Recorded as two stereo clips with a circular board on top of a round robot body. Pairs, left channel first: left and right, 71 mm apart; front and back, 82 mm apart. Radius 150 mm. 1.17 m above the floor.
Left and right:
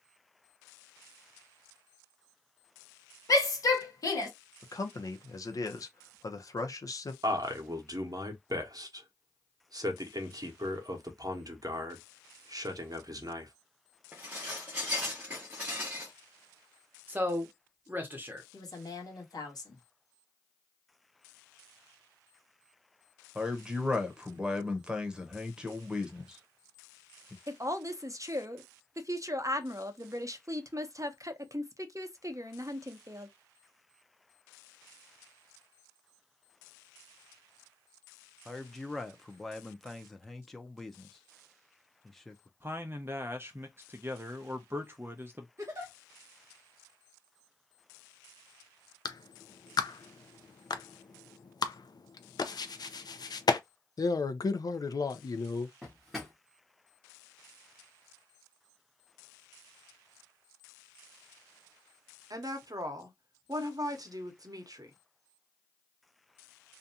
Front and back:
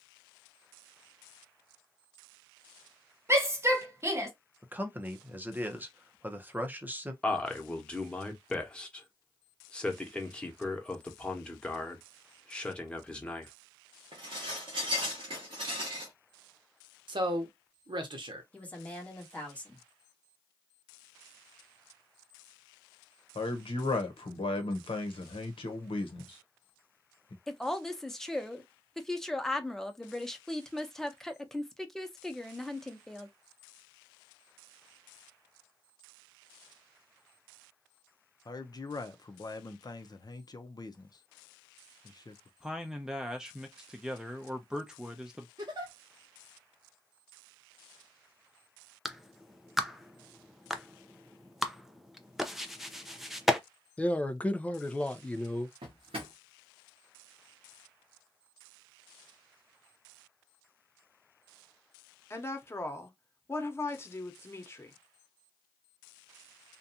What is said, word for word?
Mister Penis! Accompanied, as it is, by the thrush's symphony. I will do my best, said the innkeeper of the Pont du Gard, shutting up his knife. So, rest assured. He was a man in a thousand. Served you right for blabbing things that ain't your business. If all this is true, the future admiral of the British fleet must have cut a conspicuous figure in the hunting field. Served you right for blabbing things that ain't your business. He shook. Pine and ash mixed together, or birchwood is the... They are a good-hearted lot, you know. And after all, what have I to do with Dmitri?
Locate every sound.
3.3 s a shout: 120° left, 1.2 m
4.6 s a man speaking: 115° left, 0.7 m
7.2 s a man speaking: 75° right, 0.9 m
14.1 s dishes clattering: 160° right, 0.6 m
17.1 s a man speaking: 155° right, 0.8 m
18.5 s a woman speaking: 70° left, 1.4 m
23.4 s a man speaking: 10° right, 0.8 m
27.5 s a woman speaking: 85° right, 0.7 m
38.5 s a man speaking: 5° left, 0.6 m
42.6 s a man speaking: 100° right, 0.6 m
45.6 s a giggle: 140° right, 0.5 m
49.0 s a clap: 95° left, 0.5 m
54.0 s a man speaking: 70° left, 0.5 m
55.8 s a drawer: 175° right, 0.8 m
62.3 s a woman speaking: 60° right, 0.8 m